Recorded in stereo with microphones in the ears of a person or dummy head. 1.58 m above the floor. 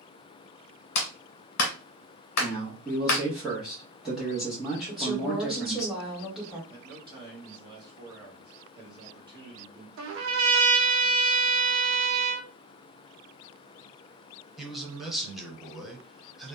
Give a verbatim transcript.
Now, we will say first that there is as much or more difference. And Sir Lyle of Department. At no time these last four hours had his opportunity to... He was a messenger boy.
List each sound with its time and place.
0.9 s a clap: 65° left (ahead or behind), 1.1 m
2.4 s a man speaking: centre (ahead or behind), 0.7 m
4.9 s a woman speaking: centre (ahead or behind), 1.2 m
6.7 s a man speaking: 25° right (ahead or behind), 1.0 m
10.0 s a trumpet: 75° right (ahead or behind), 0.6 m
14.6 s a man speaking: centre (ahead or behind), 0.8 m